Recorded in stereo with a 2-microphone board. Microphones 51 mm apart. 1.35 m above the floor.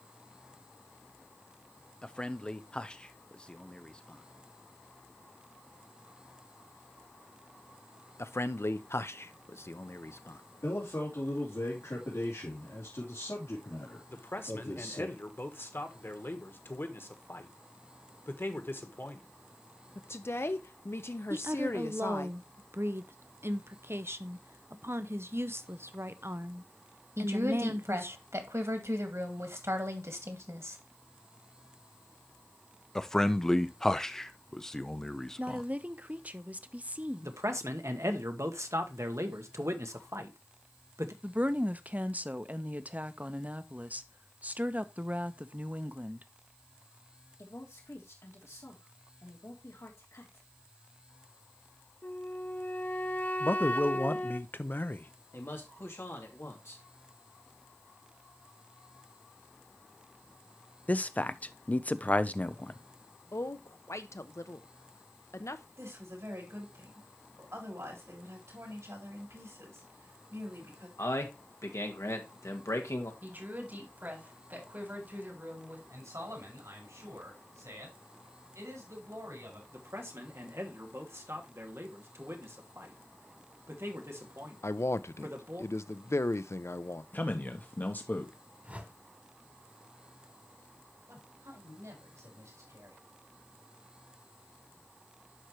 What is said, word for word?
A friendly hush was the only response. A friendly hush was the only response. Bella felt a little vague trepidation as to the subject matter. The pressman and editor both stopped their labors to witness a fight, but they were disappointed. But today, meeting her he serious alone eye, breathed imprecation upon his useless right arm. He drew a deep breath that quivered through the room with startling distinctness. A friendly hush was the only response. Not a living creature was to be seen. The pressman and editor both stopped their labors to witness a fight. But the burning of Canso and the attack on Annapolis stirred up the wrath of New England. It won't screech under the saw, and it won't be hard to cut. Mother will want me to marry. They must push on at once. This fact need surprise no one. Oh, quite a little. Enough. This was a very good thing, for otherwise they would have torn each other in pieces, merely because... I, began Grant, then breaking... He drew a deep breath that quivered through the room with... And Solomon, I am sure, saith, it is the glory of it. The pressman and editor both stopped their labors to witness a fight, but they were disappointed. I wanted it. It is the very thing I want. Come in, youth. Nell spoke.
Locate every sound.
2.0 s a man speaking: 20° left (ahead or behind), 0.8 m
8.2 s a man speaking: 55° left (ahead or behind), 0.6 m
10.6 s a man speaking: 85° left, 3 m
14.1 s a man speaking: 50° left (ahead or behind), 1.4 m
19.9 s a woman speaking: 55° left (ahead or behind), 0.7 m
21.3 s a woman speaking: 55° right (ahead or behind), 0.6 m
27.2 s a woman speaking: 65° right (ahead or behind), 2 m
33.0 s a man speaking: 10° left (ahead or behind), 0.6 m
35.4 s a woman speaking: 30° right (ahead or behind), 0.7 m
37.2 s a man speaking: 75° right (ahead or behind), 1.2 m
41.2 s a woman speaking: 30° right (ahead or behind), 0.6 m
47.4 s a woman speaking: 75° left (ahead or behind), 3.5 m
52.0 s a flute: 35° left (ahead or behind), 0.6 m
53.4 s a man speaking: 40° left (ahead or behind), 0.7 m
55.3 s a man speaking: 55° left (ahead or behind), 2.5 m
60.9 s a man speaking: 30° left (ahead or behind), 0.5 m
63.3 s a woman speaking: 75° left (ahead or behind), 0.8 m
65.8 s a woman speaking: 65° right (ahead or behind), 6.5 m
71.0 s a man speaking: 80° left, 1.9 m
73.2 s a woman speaking: 40° right (ahead or behind), 4 m
75.9 s a man speaking: 90° right, 6 m
79.7 s a man speaking: 60° right (ahead or behind), 2.5 m
84.6 s a man speaking: 65° left (ahead or behind), 0.5 m
87.1 s a man speaking: 40° left (ahead or behind), 0.8 m
88.6 s a whoosh: 30° right (ahead or behind), 1.6 m
91.1 s a man speaking: 90° right, 5 m